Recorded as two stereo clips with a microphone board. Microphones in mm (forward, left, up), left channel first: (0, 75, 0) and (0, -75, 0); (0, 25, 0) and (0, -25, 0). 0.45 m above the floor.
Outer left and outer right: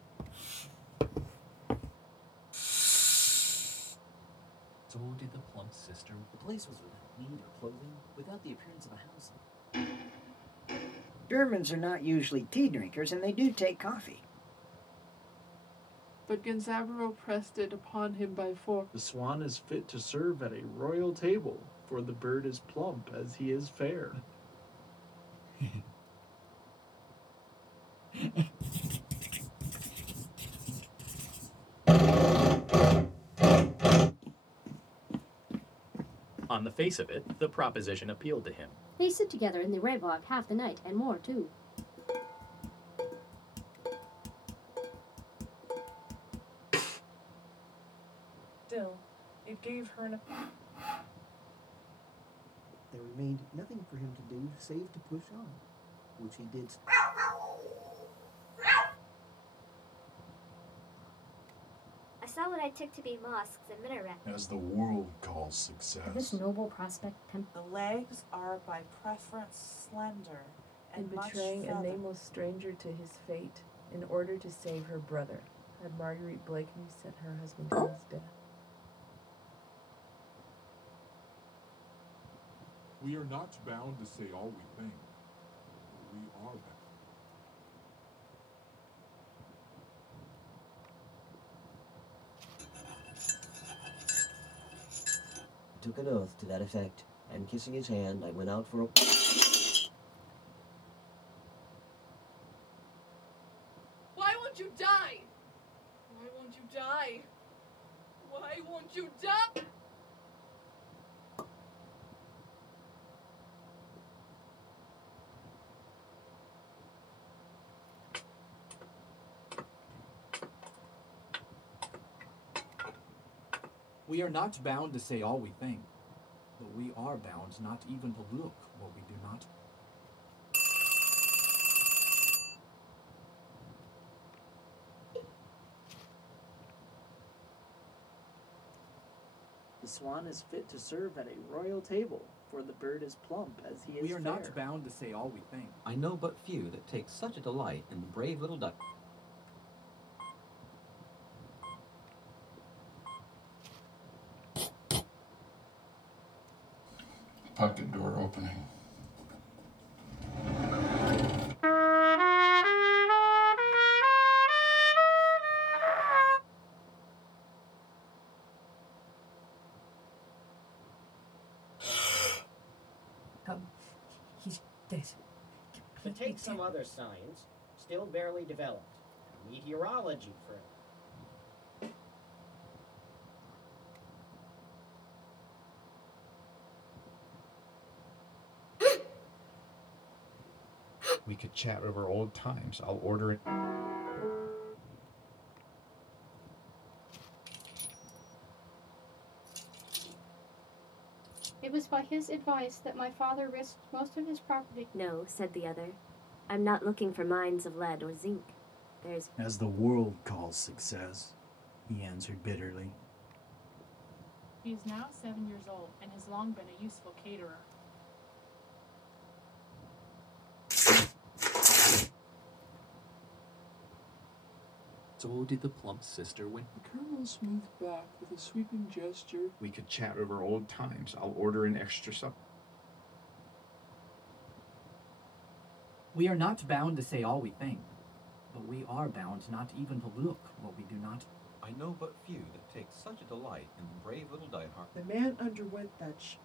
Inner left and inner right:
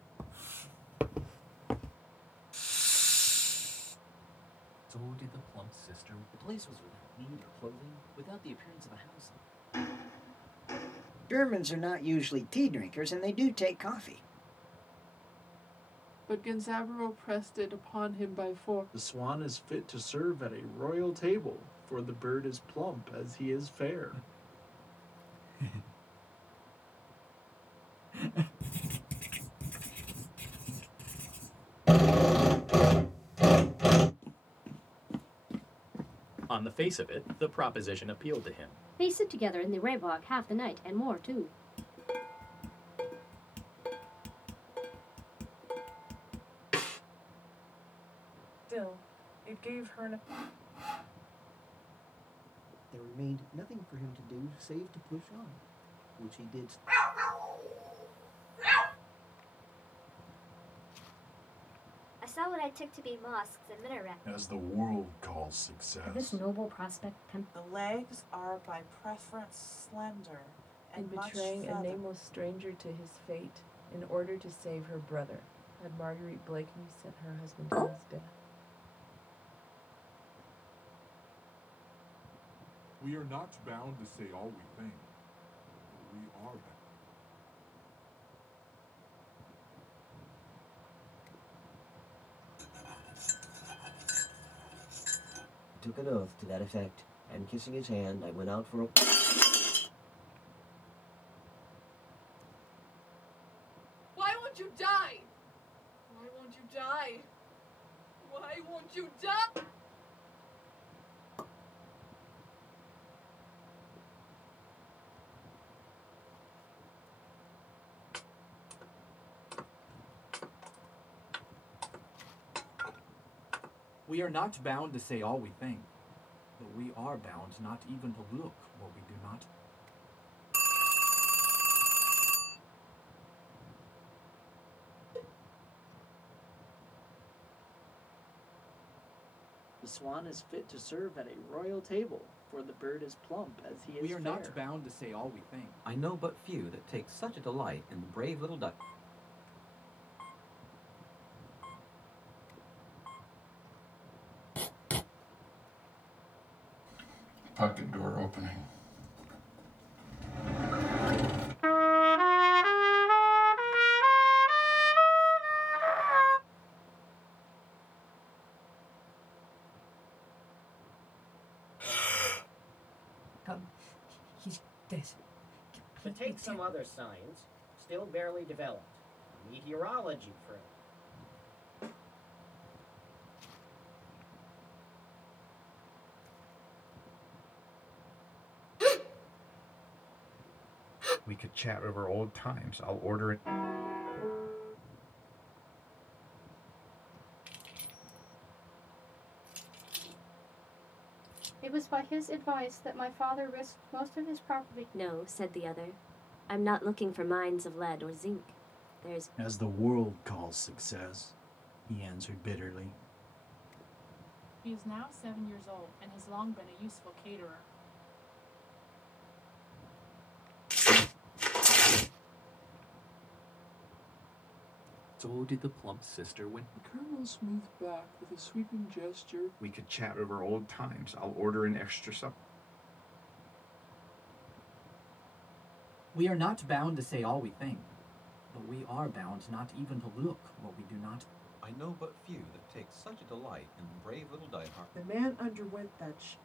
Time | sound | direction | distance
0.2 | footsteps | 55° right (ahead or behind) | 0.9 m
2.5 | a hiss | 15° left (ahead or behind) | 1.8 m
4.9 | a man speaking | 30° right (ahead or behind) | 2.0 m
6.3 | a man speaking | 20° left (ahead or behind) | 1.6 m
9.7 | ticking | 75° left (ahead or behind) | 0.8 m
11.3 | a man speaking | 10° left (ahead or behind) | 0.8 m
16.3 | a woman speaking | centre (ahead or behind) | 1.1 m
18.9 | a man speaking | 5° right (ahead or behind) | 1.4 m
24.1 | laughter | 50° right (ahead or behind) | 1.6 m
28.6 | writing | 30° left (ahead or behind) | 1.4 m
31.9 | a drill | 5° right (ahead or behind) | 0.5 m
34.2 | footsteps | 45° left (ahead or behind) | 0.7 m
36.5 | a man speaking | centre (ahead or behind) | 0.8 m
39.0 | a woman speaking | 25° left (ahead or behind) | 0.8 m
41.8 | dishes clattering | 25° left (ahead or behind) | 0.6 m
46.7 | a snare drum | 20° left (ahead or behind) | 1.9 m
48.7 | a woman speaking | 35° right (ahead or behind) | 2 m
50.3 | sawing | 10° right (ahead or behind) | 0.8 m
52.9 | a man speaking | 20° right (ahead or behind) | 0.9 m
56.9 | an explosion | 20° right (ahead or behind) | 0.9 m
62.2 | a woman speaking | 15° right (ahead or behind) | 1.7 m
64.2 | a man speaking | 35° right (ahead or behind) | 1.8 m
66.0 | a woman speaking | 20° left (ahead or behind) | 1.2 m
67.5 | a woman speaking | 10° left (ahead or behind) | 1.7 m
71.0 | a woman speaking | 20° right (ahead or behind) | 1.3 m
77.7 | a clink | 30° left (ahead or behind) | 0.8 m
83.0 | a man speaking | 35° right (ahead or behind) | 1.5 m
92.6 | cutlery clinking | 55° right (ahead or behind) | 1.8 m
95.8 | a man speaking | 20° left (ahead or behind) | 1.3 m
99.0 | breaking glass | 45° left (ahead or behind) | 0.6 m
104.2 | a shout | 10° left (ahead or behind) | 1.5 m
109.6 | a snare drum | 55° right (ahead or behind) | 0.6 m
111.4 | a pop | 15° left (ahead or behind) | 1.6 m
118.1 | chopping | 10° right (ahead or behind) | 1.6 m
124.1 | a man speaking | 30° left (ahead or behind) | 1.1 m
130.5 | a phone ringing | 55° right (ahead or behind) | 1.3 m
135.2 | a cowbell | 40° right (ahead or behind) | 1.2 m
139.8 | a man speaking | 20° left (ahead or behind) | 0.8 m
144.0 | a man speaking | 15° right (ahead or behind) | 0.7 m
145.8 | a man speaking | 30° right (ahead or behind) | 1.3 m
148.8 | a camera shutter | 30° left (ahead or behind) | 0.8 m
154.6 | writing | 30° left (ahead or behind) | 1.4 m
156.9 | a sliding door | 30° right (ahead or behind) | 1.6 m
161.6 | a trumpet | centre (ahead or behind) | 0.9 m
171.8 | breathing | 35° left (ahead or behind) | 0.7 m
173.4 | a man speaking | 15° right (ahead or behind) | 1.8 m
176.0 | a man speaking | 40° right (ahead or behind) | 2 m
181.8 | a snare drum | 55° right (ahead or behind) | 1.4 m
188.8 | a gasp | 10° left (ahead or behind) | 1.4 m
191.3 | a man speaking | 40° left (ahead or behind) | 1.0 m
193.4 | a piano | 20° left (ahead or behind) | 1.4 m
197.5 | keys jangling | 25° right (ahead or behind) | 0.6 m
201.6 | a woman speaking | 50° right (ahead or behind) | 1.2 m
204.9 | a woman speaking | 10° left (ahead or behind) | 0.7 m
209.4 | a man speaking | 20° left (ahead or behind) | 1.2 m
214.6 | a woman speaking | 5° left (ahead or behind) | 1.4 m
220.7 | tearing paper | 20° left (ahead or behind) | 1.0 m
225.2 | a man speaking | 30° right (ahead or behind) | 0.8 m
226.8 | a woman speaking | 10° left (ahead or behind) | 1.7 m
229.6 | a man speaking | 30° right (ahead or behind) | 1.4 m
236.1 | a man speaking | 10° right (ahead or behind) | 1.7 m
241.6 | a man speaking | 10° right (ahead or behind) | 1.1 m
244.9 | a woman speaking | 50° right (ahead or behind) | 1.9 m